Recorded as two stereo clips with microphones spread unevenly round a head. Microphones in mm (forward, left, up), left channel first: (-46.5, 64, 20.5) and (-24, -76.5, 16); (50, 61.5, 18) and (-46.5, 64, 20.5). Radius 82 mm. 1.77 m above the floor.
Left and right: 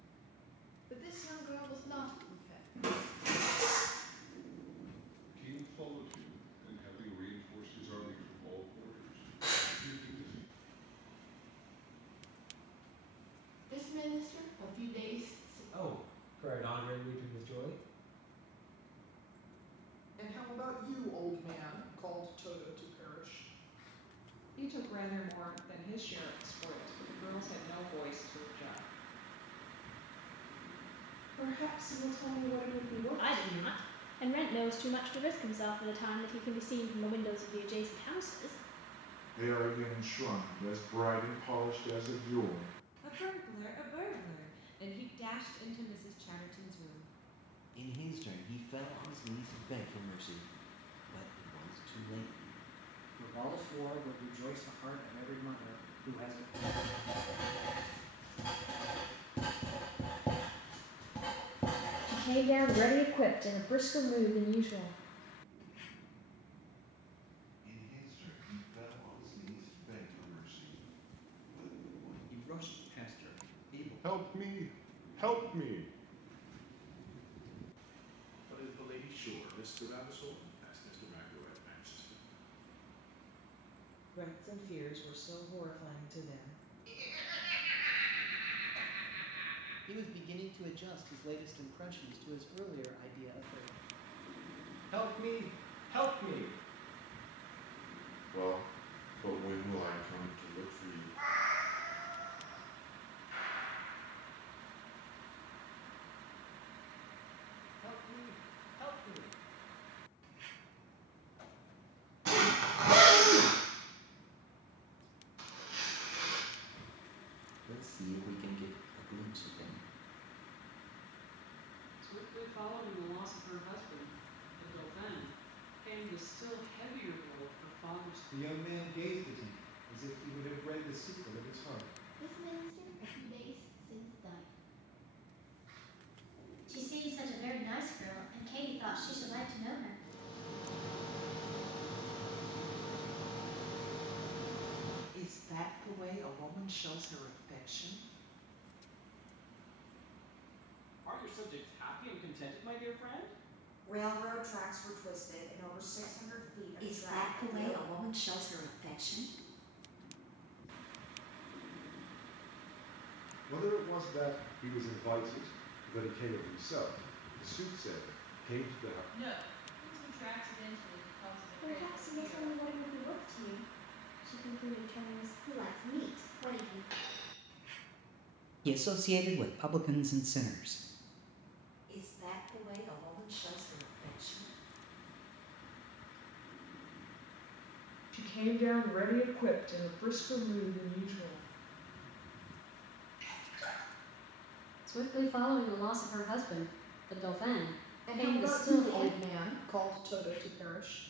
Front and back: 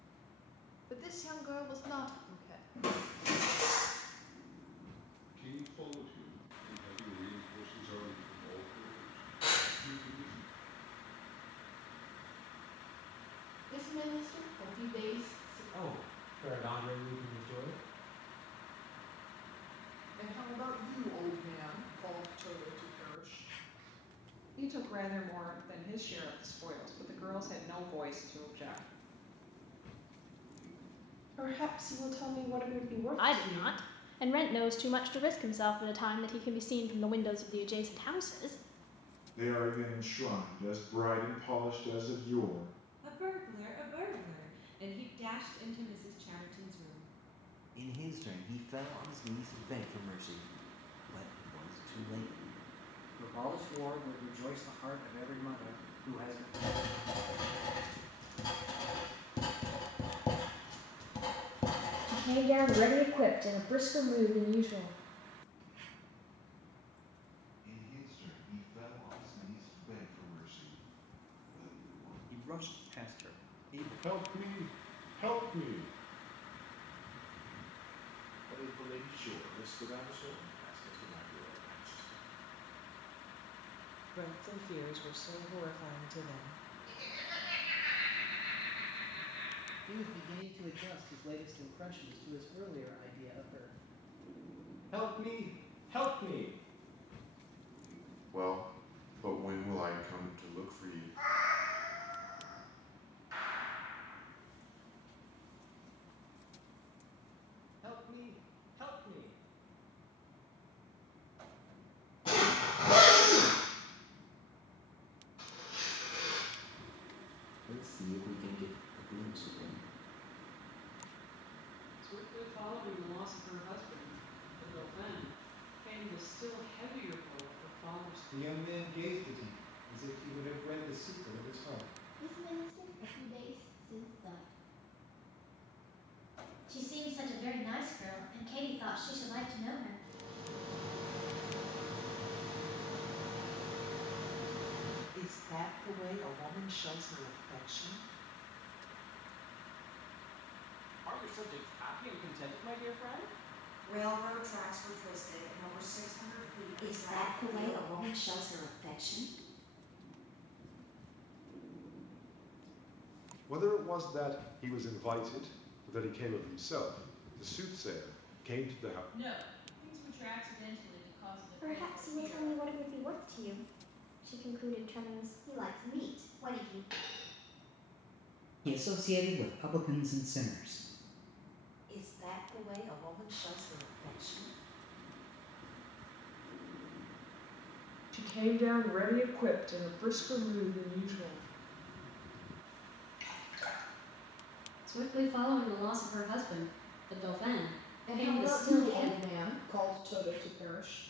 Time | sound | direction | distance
0.9 | a woman speaking | 55° left | 0.8 m
2.8 | crushing | 30° right | 0.8 m
5.3 | a man speaking | 45° right | 2.5 m
9.4 | breathing | 30° left | 0.7 m
13.7 | a woman speaking | 80° right | 2 m
15.7 | a man speaking | 110° right | 1.5 m
20.2 | a woman speaking | straight behind | 1.5 m
24.6 | a woman speaking | 130° left | 0.9 m
31.4 | a woman speaking | 95° left | 1.3 m
33.2 | a woman speaking | 45° left | 0.5 m
39.4 | a man speaking | 15° right | 1.7 m
43.0 | a woman speaking | 155° left | 0.7 m
47.8 | a man speaking | 135° left | 0.5 m
53.2 | a man speaking | 65° right | 2 m
56.5 | writing | 25° left | 0.7 m
62.1 | a woman speaking | 150° left | 0.5 m
67.6 | a man speaking | 80° right | 1.4 m
72.3 | a man speaking | 110° left | 0.8 m
74.0 | a man speaking | 145° right | 0.6 m
78.5 | a man speaking | 75° right | 1.3 m
84.2 | a woman speaking | 45° left | 0.7 m
86.9 | laughter | 110° right | 1.4 m
89.9 | a man speaking | 135° right | 0.7 m
94.9 | a man speaking | 90° right | 1.3 m
98.3 | a man speaking | 125° left | 1.0 m
101.2 | a cat meowing | 5° right | 1.2 m
103.3 | a gunshot | 125° left | 1.2 m
107.8 | a man speaking | 150° left | 0.8 m
112.2 | a zipper | 65° right | 1.0 m
117.7 | a man speaking | 100° right | 1.0 m
122.0 | a woman speaking | 85° right | 1.8 m
128.3 | a man speaking | 175° left | 1.3 m
132.2 | a woman speaking | 130° right | 0.9 m
136.7 | a woman speaking | 90° right | 2 m
140.0 | a rattle | 155° left | 0.6 m
145.1 | a woman speaking | 90° right | 1.7 m
151.0 | a man speaking | 120° left | 1.4 m
153.9 | a woman speaking | 165° left | 1.3 m
156.8 | a woman speaking | 65° right | 1.8 m
163.5 | a man speaking | 90° left | 0.8 m
169.1 | a woman speaking | 165° right | 1.7 m
171.6 | a woman speaking | 110° left | 1.1 m
175.5 | a woman speaking | 110° right | 1.4 m
176.9 | a dropped coin | 120° right | 1.1 m
178.7 | a man speaking | 135° right | 0.5 m
181.9 | a woman speaking | 70° right | 2.5 m
188.1 | a woman speaking | 125° left | 0.9 m
193.2 | dripping | 30° left | 1.1 m
194.9 | a woman speaking | 170° left | 1.0 m
198.1 | a woman speaking | 155° right | 0.9 m